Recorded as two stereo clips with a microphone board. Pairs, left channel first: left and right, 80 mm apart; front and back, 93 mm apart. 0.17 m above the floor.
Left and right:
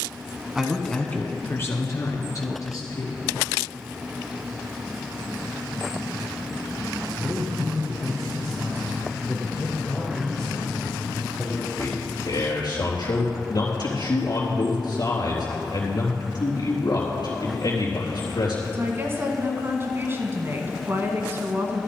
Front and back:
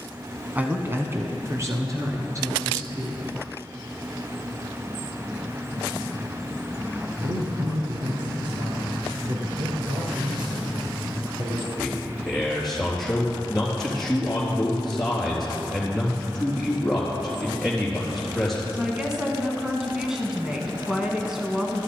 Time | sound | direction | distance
0.6 | a man speaking | 165° right | 1.1 m
7.2 | a man speaking | 175° left | 3 m
11.8 | a man speaking | 90° left | 3.5 m
18.7 | a woman speaking | 100° right | 1.5 m